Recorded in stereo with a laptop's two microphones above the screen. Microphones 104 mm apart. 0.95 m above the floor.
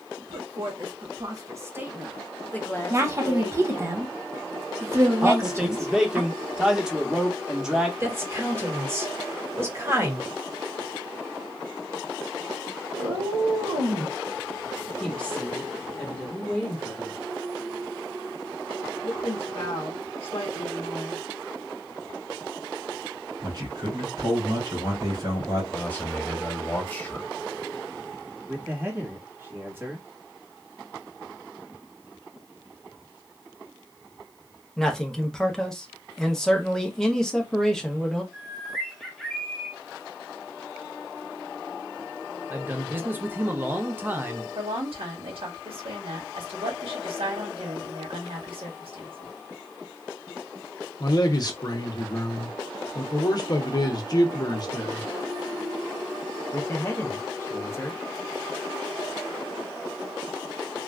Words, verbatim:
put forth this preposterous statement. The glass... Not having repeated them, he threw in Hawkins takes the bacon, ties it to a rope, and dragged... Death's countenance was kind. Oh. He was sitting, evidently waiting for him. Lipton's bow, slightly annoyed. But you couldn't have told much of what they felt about fascinated. I watched her. With the head in it, she answered. Nothing can part us, and certainly any separation would... I've done business with him a long time. For a long time, they talked this way and that as to what they should decide on doing in their unhappy circumstances. My leg is sprained, he groaned. But the worst of it is, Jupiter is dead. With the head in it, she answered.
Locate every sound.
0.2 s a woman speaking: 65° right (ahead or behind), 1.2 m; by 3.9 s 55° left (ahead or behind), 1.2 m
2.9 s a woman speaking: 30° right (ahead or behind), 0.7 m
5.2 s a man speaking: 5° right (ahead or behind), 1.0 m
8.0 s a woman speaking: 25° right (ahead or behind), 1.2 m
13.0 s a cat meowing: 60° right (ahead or behind), 1.1 m
15.0 s a woman speaking: 10° left (ahead or behind), 1.0 m
19.0 s a woman speaking: 50° left (ahead or behind), 0.8 m
23.4 s a man speaking: 45° right (ahead or behind), 2 m
25.7 s a man speaking: 20° left (ahead or behind), 1.1 m
28.5 s a man speaking: 25° right (ahead or behind), 1.1 m
34.8 s a man speaking: 5° left (ahead or behind), 0.7 m
38.3 s a bird: 5° left (ahead or behind), 0.7 m
42.5 s a man speaking: 20° right (ahead or behind), 0.7 m
44.5 s a woman speaking: 75° right (ahead or behind), 1.7 m
51.0 s a man speaking: 45° left (ahead or behind), 0.7 m
56.5 s a man speaking: 30° left (ahead or behind), 0.6 m